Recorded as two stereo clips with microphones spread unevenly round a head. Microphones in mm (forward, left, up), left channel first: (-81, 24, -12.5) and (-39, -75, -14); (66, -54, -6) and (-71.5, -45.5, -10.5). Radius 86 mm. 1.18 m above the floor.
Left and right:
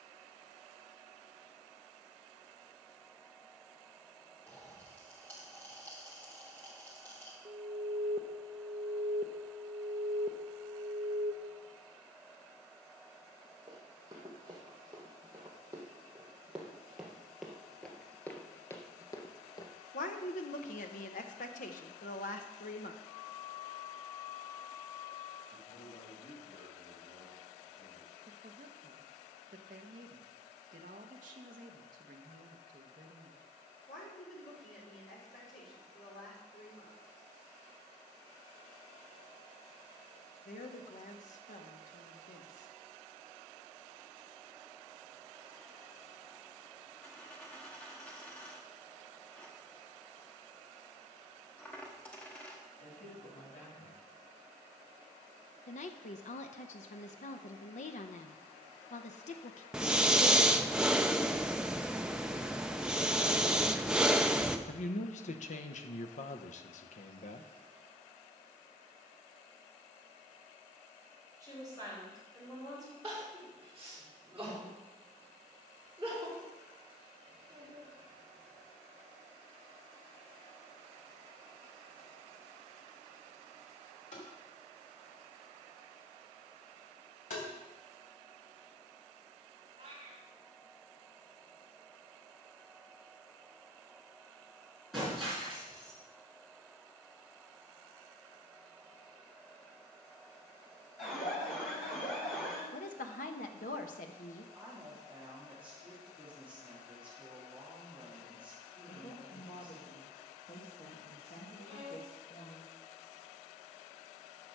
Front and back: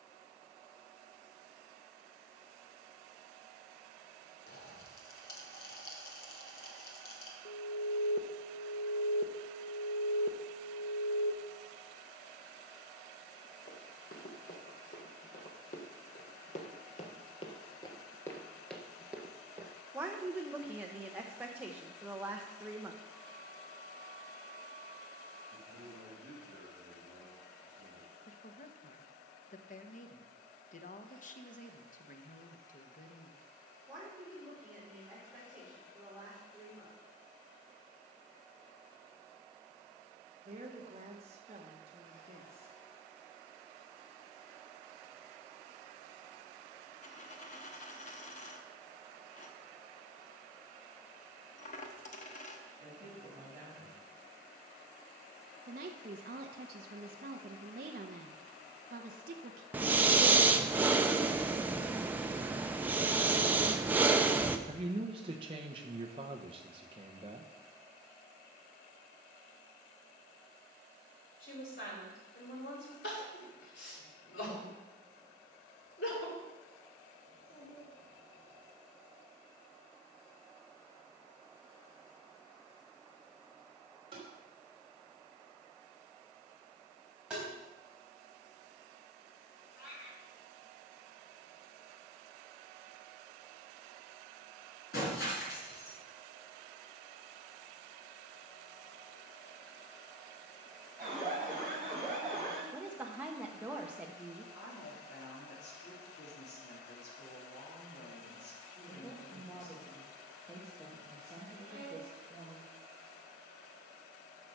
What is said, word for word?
Why have you been looking at me in expectation for the last three months? But for her part, the fair maiden did all that she was able to bring her love to a good end. Why have you been looking at me in expectation for the last three months? There the glass fell into her face. The knife frees all it touches from the spells that have been laid on them, while the stick will keep... Have you noticed a change in your father since he came back? She was silent, and when once... No! No! What is behind that door, said he. I have found that strict business methods go a long way in securing... Pick a commodity, place them in the center of the fist corner.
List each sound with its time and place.
4.5 s a pop: 30° left, 1.2 m
7.5 s an alarm: 20° right, 0.8 m
13.7 s running footsteps: 5° right, 3 m; by 19.7 s 115° left, 1.4 m
19.9 s a woman speaking: 95° left, 1.0 m
23.0 s a flute: 90° left, 4.5 m
25.5 s a man speaking: 150° left, 6 m
28.3 s a woman speaking: 35° right, 1.0 m
33.9 s a woman speaking: 90° left, 4.5 m
40.5 s a woman speaking: 115° left, 1.3 m
47.0 s a dropped coin: 35° left, 0.9 m
52.8 s a man speaking: 100° left, 6.5 m
55.7 s a woman speaking: 130° left, 0.7 m
59.7 s breathing: 135° right, 0.6 m
64.7 s a man speaking: 115° left, 0.9 m
71.4 s a woman speaking: 40° left, 4 m
73.0 s crying: 10° left, 5.5 m
77.3 s a child speaking: 10° right, 1.8 m
84.1 s tapping: 115° left, 3 m
87.3 s tapping: 90° left, 3.5 m
89.8 s a cat meowing: 5° right, 3 m
94.9 s breaking glass: 25° left, 3.5 m
101.0 s an alarm: 85° left, 5.5 m
102.7 s a woman speaking: 95° left, 1.0 m
104.5 s a woman speaking: 15° left, 3 m
108.9 s a woman speaking: 80° left, 1.7 m
111.6 s a violin: 125° left, 4 m